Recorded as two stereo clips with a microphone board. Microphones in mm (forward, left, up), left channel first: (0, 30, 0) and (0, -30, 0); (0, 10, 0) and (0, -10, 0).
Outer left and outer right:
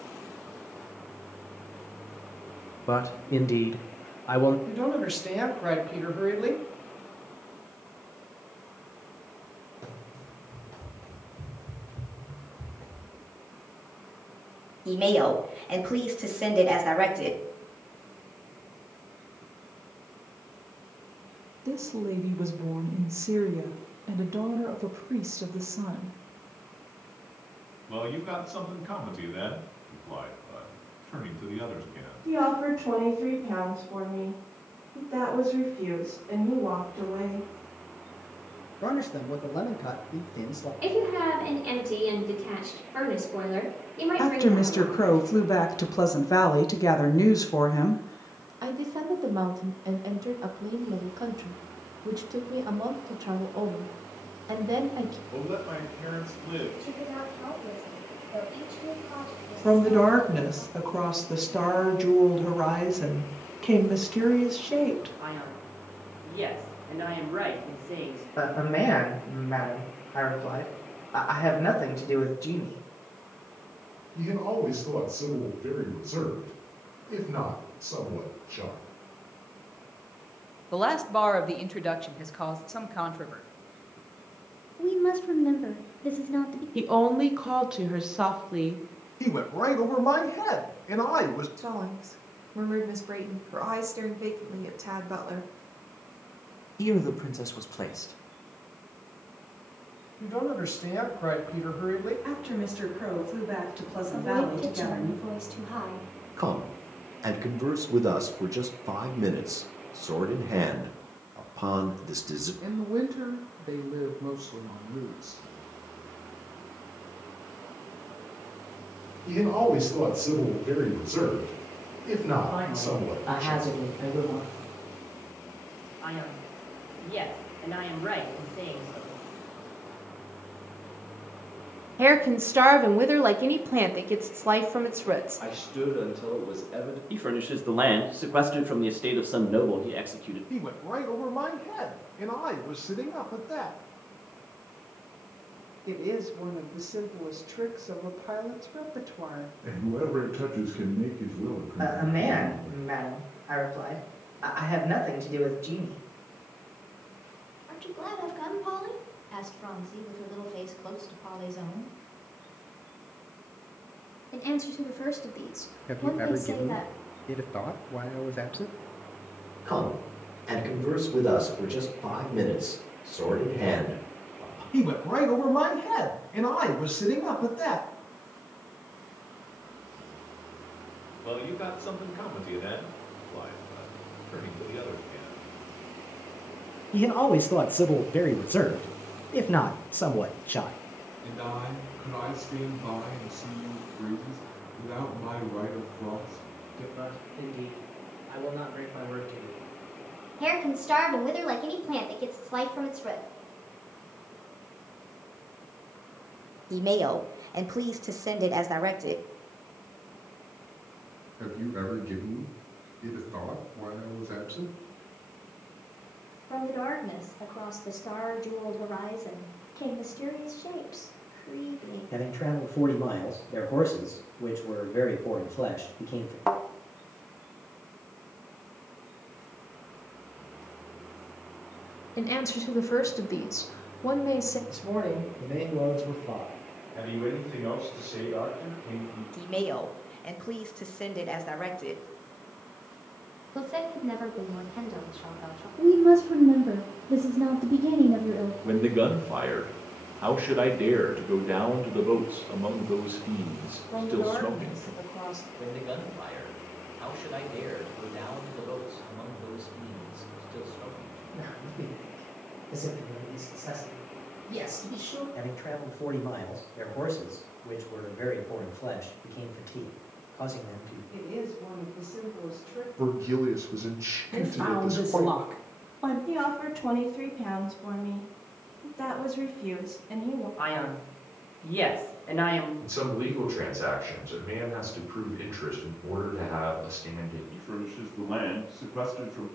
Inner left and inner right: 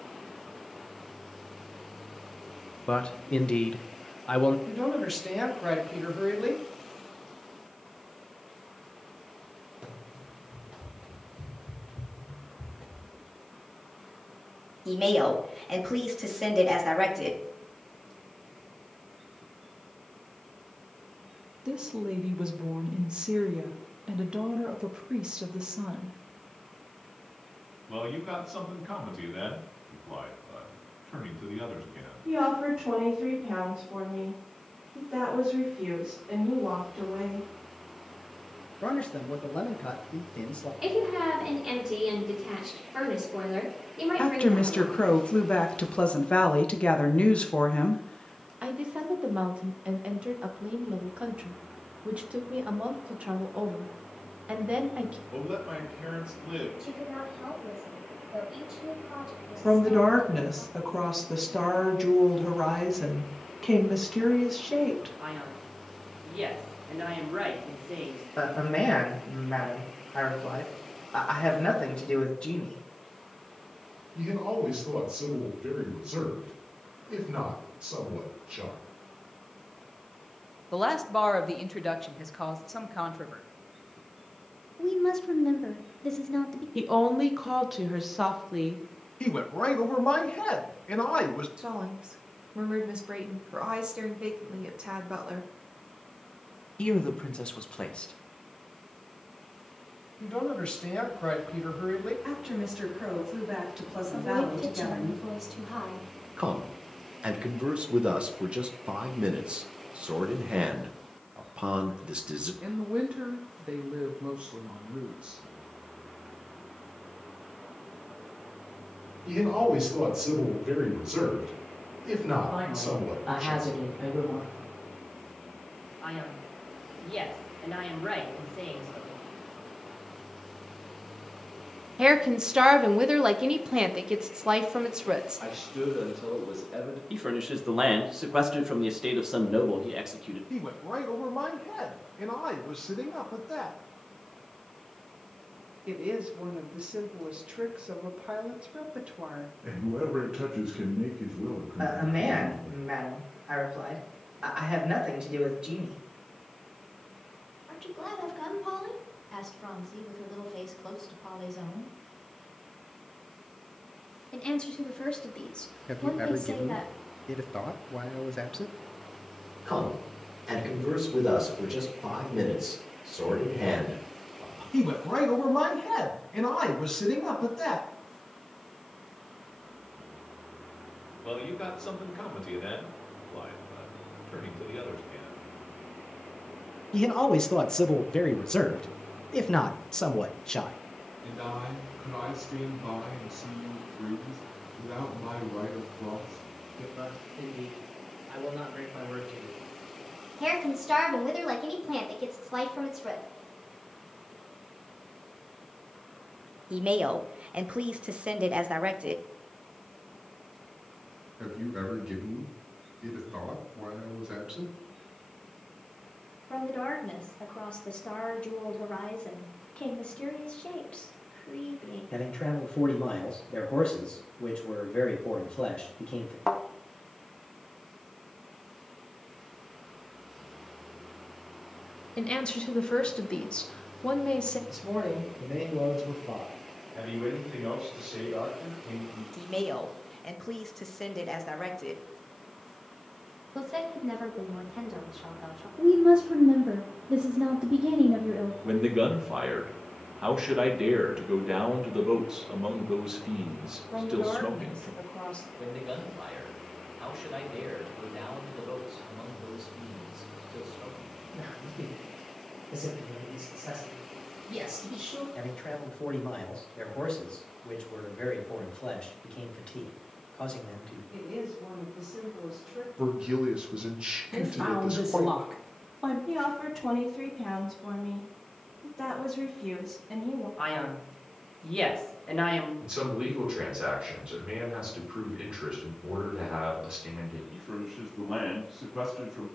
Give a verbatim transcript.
But, indeed, I will... You don't understand, cried Peter hurriedly. Email, and please to send it as directed. This lady was born in Syria, and a daughter of a priest of the sun. Well, you've got something coming to you then, replied Bud, turning to the others again. He offered twenty-three pounds for me. That was refused, and he walked away. Furnish them with a lemon cut and thin slice. If you have an empty and detached furnace boiler, you might After Mister Crow flew back to Pleasant Valley to gather news for him, I descended the mountain and entered a plain little country, which took me a month to travel over. And then I... Oh, let my parents live. She could not help listening, though each new project was... From the darkness, across the star-jeweled horizon, came mysterious shaped. I am. Yes, and I am right in saying... Uh, a man, madam, I replied. I, I have nothing to do with Genie. He had always thought Sybil very reserved, if not somewhat shy. The last bar of the introduction has caused some controversy. We must remember, this is not to be... He only called to her softly. He went right over my head, and I was... Stallings, murmured Miss Brayton, her eyes staring vacantly at Tad Butler. Here the princess was placed. You don't understand, cried Peter hurriedly. After Mister Crow flew back to Pleasant Valley to gather... voice too high. Come, and converse with us for just five minutes, sword in hand, upon this desert. In the winter, they live mostly on roots. He had always thought Sybil very reserved, if not Finally, somewhat a hazardly overworked. I am. Yes, and I am right in saying so. Hair can starve and wither like any plant that gets its life from its roots. I stood until it was evident. He furnishes the land, sequestered from the estate of some noble he executed. He went right over my head, and I was sitting up at that. It is one of the simplest tricks of a pilot's repertoire. And whoever it touches can make his will. Uh, a man, madam, I replied. I, I have nothing to do with Genie. Aren't you glad I've come, Polly? Asked Phronsie, with her little face close to Polly's own. In answer to the first of these, have you ever given that... it a thought while I was absent? Come, and converse with us for just five minutes, sword in hand. He went right over my head, and I was sitting up at that. Well, you got something coming to you then, replied Bud, turning to the others again. He had always thought Sybil very reserved, if not somewhat shy. And I, could I stand by and see you freeze without my right of frost? But, indeed, I will not break my word to you. Hair can starve and wither like any plant that gets its life from its root. Email, and please to send it as directed. Have you ever given it a thought while I was absent? From the darkness, across the star-jeweled horizon, came mysterious shapes, creeping. Having traveled forty miles, their horses, which were very poor in flesh, became... In answer to the first of these, one may say... This morning, the main roads were fogged. Have you anything else to say, Doctor? Email, and please to send it as directed. Cosette could never be more tender with Jean Valjean. We must remember, this is not the beginning of your ill. When the gun fired, how should I dare to go down to the boats among those fiends From still the smoking? Across. When the gun fired, how should I dare to go down to the boats among those fiends still smoking? As if it is necessity. Yes, to be sure. Having traveled forty miles, their horses, which were very poor in flesh, became fatigued, causing them to... It is one of the simplest tricks. Virgilius was enchanted and found this lock. When he offered twenty-three pounds for me, that was refused, and he won. I am. Yes, and I am... In some legal transactions, a man has to prove interest in order to have a standing. He furnishes the land sequestered from...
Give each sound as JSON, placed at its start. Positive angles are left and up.
{"t": 2.9, "sound": "a man speaking", "side_deg": 55, "distance_m": 0.5}
{"t": 4.7, "sound": "a man speaking", "side_deg": 5, "distance_m": 1.3}
{"t": 9.8, "sound": "running footsteps", "side_deg": -50, "distance_m": 2.0}
{"t": 14.8, "sound": "a woman speaking", "side_deg": -15, "distance_m": 1.7}
{"t": 21.6, "sound": "a woman speaking", "side_deg": -45, "distance_m": 0.8}
{"t": 27.9, "sound": "a man speaking", "side_deg": -5, "distance_m": 2.5}
{"t": 32.2, "sound": "a woman speaking", "side_deg": -50, "distance_m": 3.5}
{"t": 38.8, "sound": "a man speaking", "side_deg": 85, "distance_m": 0.6}
{"t": 40.8, "sound": "a woman speaking", "side_deg": -30, "distance_m": 3.5}
{"t": 44.2, "sound": "a woman speaking", "side_deg": 70, "distance_m": 0.7}
{"t": 48.6, "sound": "a woman speaking", "side_deg": -80, "distance_m": 0.9}
{"t": 55.3, "sound": "a man speaking", "side_deg": -50, "distance_m": 2.0}
{"t": 56.8, "sound": "a woman speaking", "side_deg": -20, "distance_m": 3.5}
{"t": 59.6, "sound": "a woman speaking", "side_deg": -5, "distance_m": 1.2}
{"t": 65.2, "sound": "a man speaking", "side_deg": -60, "distance_m": 2.5}
{"t": 68.4, "sound": "a man speaking", "side_deg": 50, "distance_m": 1.1}
{"t": 74.2, "sound": "a man speaking", "side_deg": -50, "distance_m": 2.5}
{"t": 80.7, "sound": "a woman speaking", "side_deg": 5, "distance_m": 0.6}
{"t": 84.8, "sound": "a woman speaking", "side_deg": 20, "distance_m": 0.7}
{"t": 86.8, "sound": "a woman speaking", "side_deg": -10, "distance_m": 0.7}
{"t": 89.2, "sound": "a man speaking", "side_deg": 55, "distance_m": 0.7}
{"t": 91.6, "sound": "a woman speaking", "side_deg": -55, "distance_m": 0.9}
{"t": 96.8, "sound": "a man speaking", "side_deg": 60, "distance_m": 0.8}
{"t": 100.2, "sound": "a man speaking", "side_deg": 65, "distance_m": 2.0}
{"t": 102.2, "sound": "a woman speaking", "side_deg": -20, "distance_m": 4.0}
{"t": 104.1, "sound": "a woman speaking", "side_deg": -15, "distance_m": 2.5}
{"t": 106.4, "sound": "a man speaking", "side_deg": -60, "distance_m": 0.8}
{"t": 112.6, "sound": "a woman speaking", "side_deg": -80, "distance_m": 0.5}
{"t": 119.2, "sound": "a man speaking", "side_deg": -35, "distance_m": 4.0}
{"t": 122.5, "sound": "a woman speaking", "side_deg": -15, "distance_m": 1.7}
{"t": 126.0, "sound": "a man speaking", "side_deg": 25, "distance_m": 1.8}
{"t": 132.0, "sound": "a woman speaking", "side_deg": -35, "distance_m": 0.5}
{"t": 135.4, "sound": "a man speaking", "side_deg": -10, "distance_m": 1.2}
{"t": 137.1, "sound": "a man speaking", "side_deg": -25, "distance_m": 1.0}
{"t": 140.5, "sound": "a man speaking", "side_deg": 10, "distance_m": 0.5}
{"t": 145.9, "sound": "a woman speaking", "side_deg": -65, "distance_m": 1.0}
{"t": 149.6, "sound": "a man speaking", "side_deg": -45, "distance_m": 1.2}
{"t": 151.8, "sound": "a man speaking", "side_deg": -45, "distance_m": 3.0}
{"t": 157.7, "sound": "a woman speaking", "side_deg": 15, "distance_m": 1.5}
{"t": 164.3, "sound": "a woman speaking", "side_deg": 55, "distance_m": 0.9}
{"t": 165.9, "sound": "a man speaking", "side_deg": 25, "distance_m": 0.5}
{"t": 169.7, "sound": "a man speaking", "side_deg": -25, "distance_m": 3.5}
{"t": 174.7, "sound": "a man speaking", "side_deg": 20, "distance_m": 1.6}
{"t": 181.2, "sound": "a man speaking", "side_deg": 30, "distance_m": 1.8}
{"t": 186.9, "sound": "a man speaking", "side_deg": 30, "distance_m": 0.5}
{"t": 191.2, "sound": "a man speaking", "side_deg": -5, "distance_m": 2.5}
{"t": 196.9, "sound": "a man speaking", "side_deg": -65, "distance_m": 1.6}
{"t": 200.4, "sound": "a woman speaking", "side_deg": -20, "distance_m": 1.7}
{"t": 206.7, "sound": "a woman speaking", "side_deg": -70, "distance_m": 0.5}
{"t": 211.4, "sound": "a man speaking", "side_deg": -45, "distance_m": 2.0}
{"t": 216.5, "sound": "a woman speaking", "side_deg": 70, "distance_m": 1.4}
{"t": 222.1, "sound": "a man speaking", "side_deg": 55, "distance_m": 0.9}
{"t": 226.5, "sound": "a thud", "side_deg": 5, "distance_m": 0.7}
{"t": 232.2, "sound": "a woman speaking", "side_deg": 55, "distance_m": 0.7}
{"t": 234.7, "sound": "a man speaking", "side_deg": -15, "distance_m": 3.0}
{"t": 236.9, "sound": "a man speaking", "side_deg": -40, "distance_m": 3.5}
{"t": 239.3, "sound": "a woman speaking", "side_deg": 15, "distance_m": 0.8}
{"t": 243.6, "sound": "a woman speaking", "side_deg": -15, "distance_m": 1.3}
{"t": 245.8, "sound": "a woman speaking", "side_deg": -55, "distance_m": 0.6}
{"t": 248.6, "sound": "a man speaking", "side_deg": -35, "distance_m": 1.2}
{"t": 253.9, "sound": "a woman speaking", "side_deg": 80, "distance_m": 1.6}
{"t": 255.6, "sound": "a man speaking", "side_deg": -20, "distance_m": 2.0}
{"t": 261.3, "sound": "a man speaking", "side_deg": -60, "distance_m": 1.6}
{"t": 265.4, "sound": "a man speaking", "side_deg": 50, "distance_m": 1.9}
{"t": 271.1, "sound": "a woman speaking", "side_deg": -35, "distance_m": 2.5}
{"t": 273.0, "sound": "a man speaking", "side_deg": -55, "distance_m": 1.4}
{"t": 274.3, "sound": "a man speaking", "side_deg": -20, "distance_m": 2.0}
{"t": 276.3, "sound": "a woman speaking", "side_deg": -5, "distance_m": 1.4}
{"t": 280.6, "sound": "a man speaking", "side_deg": 30, "distance_m": 1.3}
{"t": 282.8, "sound": "a man speaking", "side_deg": -50, "distance_m": 2.5}
{"t": 287.5, "sound": "a man speaking", "side_deg": -5, "distance_m": 2.5}